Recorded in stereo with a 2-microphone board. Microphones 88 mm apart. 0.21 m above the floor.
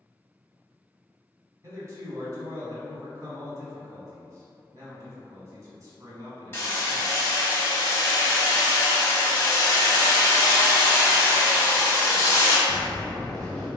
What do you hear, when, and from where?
1.6 s a man speaking: 40° right (ahead or behind), 1.3 m
6.5 s hammering: 25° left (ahead or behind), 1.0 m
12.7 s breathing: 40° right (ahead or behind), 1.6 m